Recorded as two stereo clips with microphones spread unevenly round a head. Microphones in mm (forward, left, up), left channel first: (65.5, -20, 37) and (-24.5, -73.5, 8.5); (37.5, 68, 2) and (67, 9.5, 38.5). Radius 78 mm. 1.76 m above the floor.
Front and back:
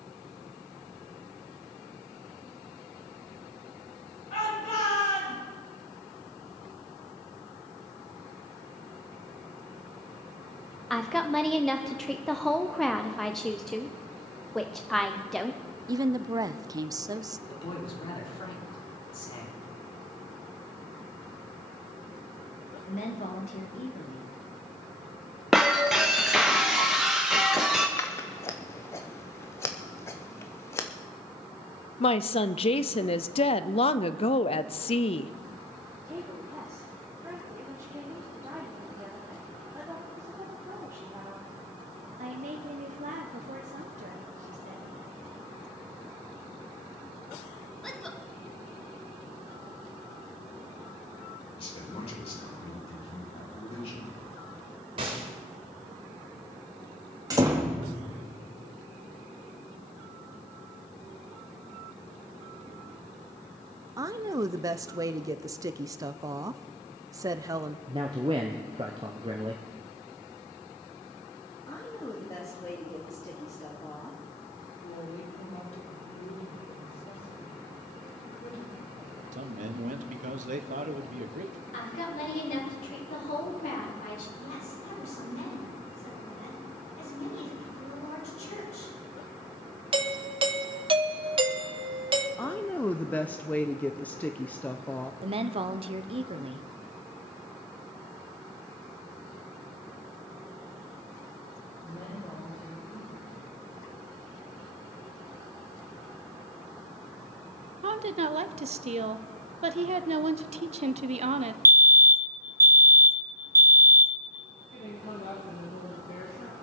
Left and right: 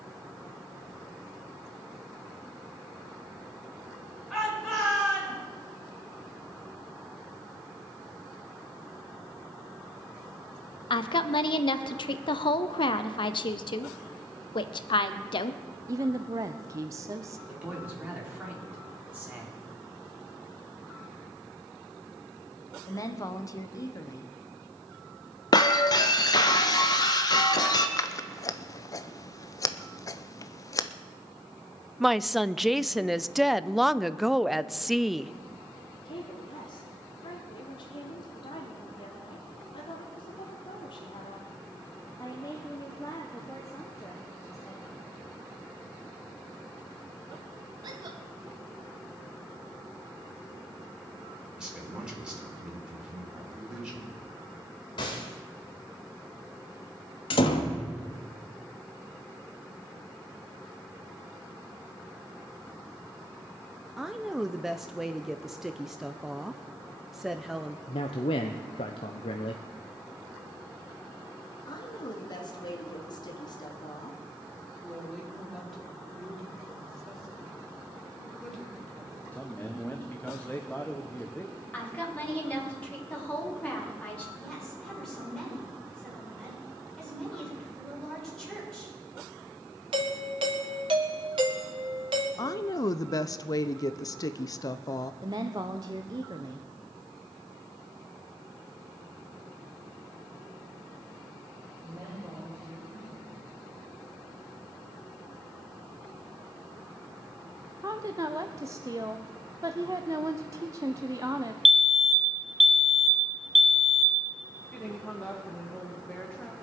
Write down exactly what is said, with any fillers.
I've got money enough to treat the whole crowd if I choose to, which I don't. Even the breath came so slow. The boy was rather frightened, sad. The men volunteered eagerly. My son Jason is dead long ago at sea. David, yes. Frankly, when she came into the dining room the other night, I thought it was the whole clothes she had on. I made her a new flag for Fort Sumter, she said. I spent much of this time really thinking about religion. I know the best way to get the sticky stuff off, said Helen. Now to win, cried Tom grimly. I know the best way to get the sticky stuff off. While waiting for them to conclude the necessity, what do you think? Some men went because they thought it would be a great... I've got money enough to treat the whole crowd if I... Yes, there were some men, said one of the men. As many as would fill a large church. I know the best way to get the sticky stuff off. The men volunteered eagerly. The men volunteered eagerly. Tom did not like to steal, but he had no one to teach him to be honest. Did anyone out in the middle of the bear trap?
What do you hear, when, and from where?
4.3 s a shout: 25° left, 8.5 m; by 5.4 s 30° left, 8.5 m
10.9 s a woman speaking: 115° left, 0.8 m
15.9 s a woman speaking: 90° right, 0.7 m
17.5 s a man speaking: 5° right, 4.5 m
22.9 s a woman speaking: 75° left, 1.5 m
25.5 s breaking glass: 95° left, 1.0 m
28.0 s scissors: 60° left, 0.7 m
32.0 s a woman speaking: 15° left, 0.5 m
36.0 s a woman speaking: 135° left, 3 m
42.2 s a woman speaking: 175° right, 1.2 m
47.8 s a woman speaking: 55° right, 2.5 m
51.5 s a man speaking: 5° left, 4.5 m
55.0 s a gunshot: 165° left, 1.7 m
57.3 s a door slam: 135° left, 1.5 m
64.0 s a woman speaking: 90° right, 0.5 m
67.9 s a man speaking: 140° left, 0.8 m
71.7 s a woman speaking: 100° left, 3 m
74.8 s a woman speaking: 20° left, 5 m
79.3 s a man speaking: 160° right, 1.1 m
81.7 s a woman speaking: 45° left, 5 m
84.4 s a woman speaking: 30° left, 7 m
89.9 s a doorbell: 115° right, 1.1 m
92.4 s a woman speaking: 70° left, 0.6 m
95.2 s a woman speaking: 115° right, 0.9 m
101.8 s a woman speaking: 5° left, 7 m
107.8 s a woman speaking: 125° right, 0.7 m
111.7 s a fire alarm: 175° left, 0.9 m
114.7 s a woman speaking: 35° left, 1.8 m